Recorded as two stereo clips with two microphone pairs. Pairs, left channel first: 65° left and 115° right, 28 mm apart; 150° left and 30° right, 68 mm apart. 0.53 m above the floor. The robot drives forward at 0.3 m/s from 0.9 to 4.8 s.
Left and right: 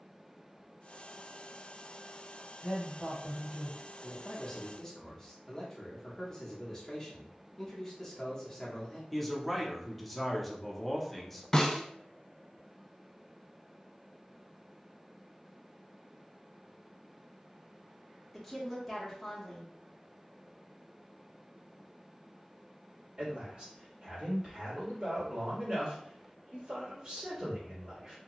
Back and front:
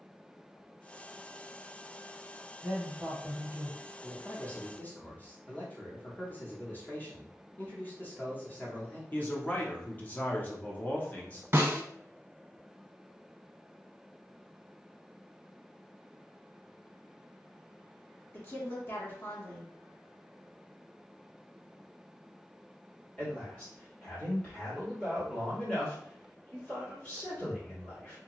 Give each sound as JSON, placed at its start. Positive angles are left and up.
{"t": 2.6, "sound": "a woman speaking", "azimuth_deg": -60, "distance_m": 1.9}
{"t": 4.0, "sound": "a man speaking", "azimuth_deg": 95, "distance_m": 0.9}
{"t": 9.1, "sound": "a man speaking", "azimuth_deg": 155, "distance_m": 0.6}
{"t": 11.5, "sound": "a snare drum", "azimuth_deg": 10, "distance_m": 0.6}
{"t": 18.3, "sound": "a woman speaking", "azimuth_deg": 160, "distance_m": 1.0}
{"t": 23.2, "sound": "a man speaking", "azimuth_deg": -140, "distance_m": 1.8}